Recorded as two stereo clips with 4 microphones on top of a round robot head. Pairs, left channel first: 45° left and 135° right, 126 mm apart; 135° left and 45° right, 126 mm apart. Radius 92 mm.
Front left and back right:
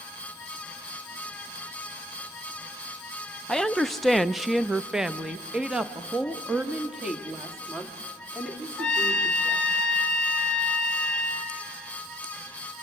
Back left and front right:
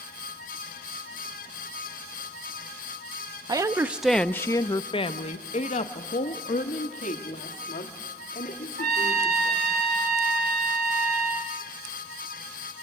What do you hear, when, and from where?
3.5 s a woman speaking: 40° right, 0.6 m; by 9.8 s 140° left, 3 m
8.8 s a trumpet: 40° right, 0.9 m